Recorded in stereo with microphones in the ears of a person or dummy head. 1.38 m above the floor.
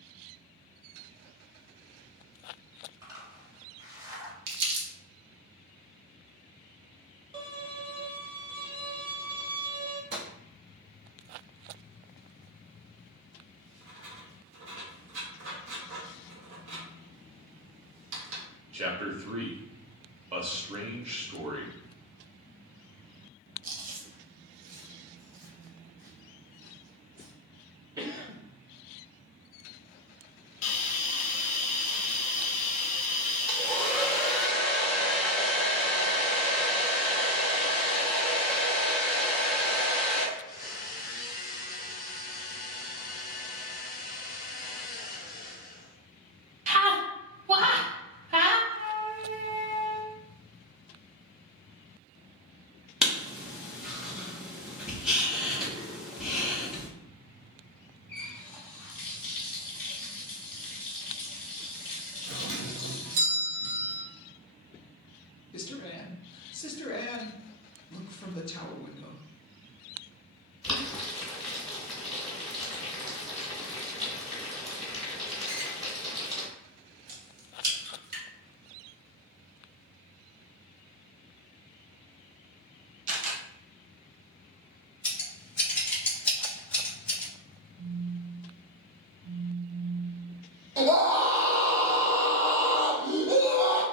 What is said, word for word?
Chapter three, A Strange Story. Sister Anne, Sister Anne, look from the tower window.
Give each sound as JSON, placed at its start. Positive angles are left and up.
{"t": 3.0, "sound": "a zipper", "side_deg": -20, "distance_m": 1.4}
{"t": 4.5, "sound": "crumpling", "side_deg": -70, "distance_m": 1.0}
{"t": 7.3, "sound": "a violin", "side_deg": -30, "distance_m": 0.7}
{"t": 10.1, "sound": "a gunshot", "side_deg": -65, "distance_m": 1.4}
{"t": 13.6, "sound": "writing", "side_deg": -75, "distance_m": 1.0}
{"t": 18.7, "sound": "a man speaking", "side_deg": -30, "distance_m": 0.8}
{"t": 23.6, "sound": "chewing", "side_deg": -50, "distance_m": 0.9}
{"t": 28.0, "sound": "a cough", "side_deg": -15, "distance_m": 0.6}
{"t": 30.6, "sound": "a hiss", "side_deg": 45, "distance_m": 0.6}
{"t": 33.5, "sound": "a hair dryer", "side_deg": 0, "distance_m": 1.4}
{"t": 40.4, "sound": "a blender", "side_deg": 45, "distance_m": 0.8}
{"t": 46.7, "sound": "a scream", "side_deg": -45, "distance_m": 1.3}
{"t": 48.7, "sound": "a flute", "side_deg": -50, "distance_m": 1.1}
{"t": 53.0, "sound": "writing", "side_deg": -5, "distance_m": 1.1}
{"t": 58.1, "sound": "a running tap", "side_deg": 10, "distance_m": 1.6}
{"t": 62.3, "sound": "a doorbell", "side_deg": -60, "distance_m": 0.6}
{"t": 65.5, "sound": "a man speaking", "side_deg": 30, "distance_m": 0.8}
{"t": 70.6, "sound": "boiling", "side_deg": 0, "distance_m": 1.9}
{"t": 75.5, "sound": "a clink", "side_deg": -50, "distance_m": 1.5}
{"t": 77.1, "sound": "a crack", "side_deg": -55, "distance_m": 1.6}
{"t": 83.1, "sound": "a camera shutter", "side_deg": -45, "distance_m": 0.9}
{"t": 85.0, "sound": "scissors", "side_deg": 5, "distance_m": 0.9}
{"t": 87.8, "sound": "a phone buzzing", "side_deg": -70, "distance_m": 0.9}
{"t": 90.8, "sound": "a scream", "side_deg": -15, "distance_m": 1.4}